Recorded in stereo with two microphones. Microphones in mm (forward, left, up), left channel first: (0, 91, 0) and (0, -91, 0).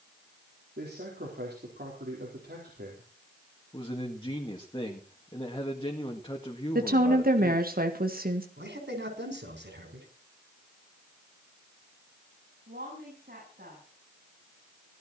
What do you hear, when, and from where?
0.8 s a man speaking: 65° right (ahead or behind), 4 m
3.7 s a man speaking: 25° left (ahead or behind), 2 m
6.8 s a woman speaking: 55° right (ahead or behind), 1.9 m
8.6 s a man speaking: 75° right (ahead or behind), 6 m
12.7 s a woman speaking: 55° right (ahead or behind), 9 m